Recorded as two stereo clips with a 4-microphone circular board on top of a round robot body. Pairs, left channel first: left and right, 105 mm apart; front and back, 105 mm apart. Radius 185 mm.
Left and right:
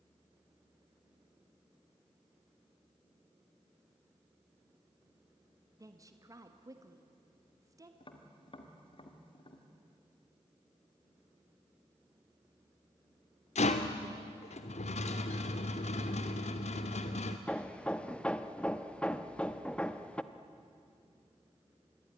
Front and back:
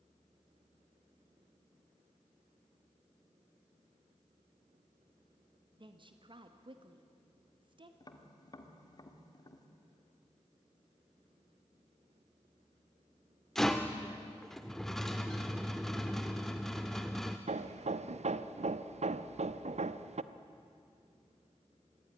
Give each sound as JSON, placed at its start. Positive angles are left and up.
{"t": 5.8, "sound": "a woman speaking", "azimuth_deg": -145, "distance_m": 1.6}
{"t": 8.0, "sound": "tapping", "azimuth_deg": 55, "distance_m": 2.0}
{"t": 13.6, "sound": "a rattle", "azimuth_deg": 85, "distance_m": 0.6}
{"t": 17.5, "sound": "hammering", "azimuth_deg": 170, "distance_m": 0.8}